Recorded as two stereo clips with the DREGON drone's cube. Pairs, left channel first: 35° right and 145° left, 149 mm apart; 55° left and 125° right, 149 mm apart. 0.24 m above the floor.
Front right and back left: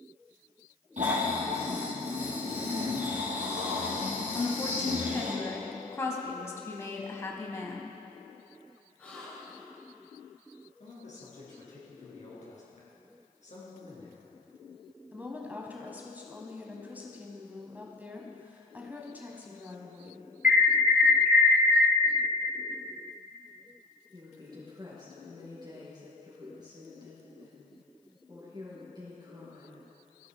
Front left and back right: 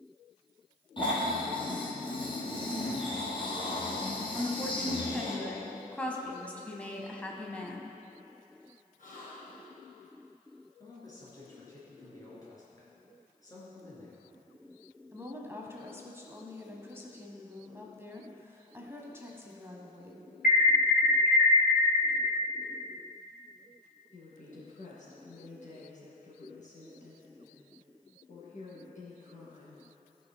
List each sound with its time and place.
1.0 s snoring: 110° left, 2 m
4.3 s a woman speaking: 5° right, 1.0 m
9.0 s a gasp: 45° left, 2.5 m
10.8 s a man speaking: 5° right, 3 m
15.1 s a woman speaking: 160° right, 1.0 m
20.4 s an alarm: 70° left, 3 m
24.1 s a woman speaking: 85° left, 3 m